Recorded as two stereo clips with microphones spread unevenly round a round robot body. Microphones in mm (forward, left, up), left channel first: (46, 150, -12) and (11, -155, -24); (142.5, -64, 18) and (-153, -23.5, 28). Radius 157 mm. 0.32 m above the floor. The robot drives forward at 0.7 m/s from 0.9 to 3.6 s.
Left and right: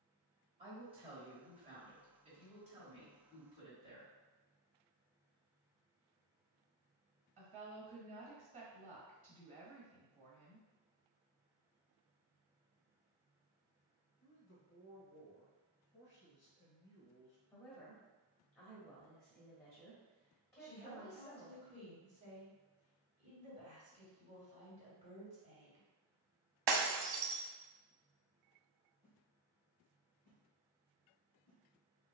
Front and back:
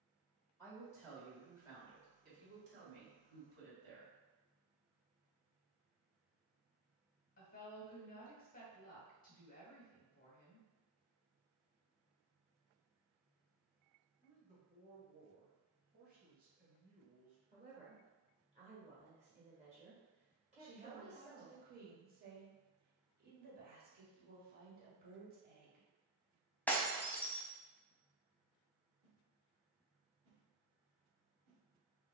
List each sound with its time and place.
0.6 s a woman speaking: 70° right, 1.4 m; by 4.1 s 165° right, 2 m
7.4 s a woman speaking: 50° right, 1.5 m
14.2 s a man speaking: 125° left, 1.5 m
17.5 s a woman speaking: 175° left, 1.3 m
20.6 s a woman speaking: 150° right, 1.3 m
26.7 s breaking glass: 90° right, 0.7 m
29.0 s a whoosh: 165° left, 1.4 m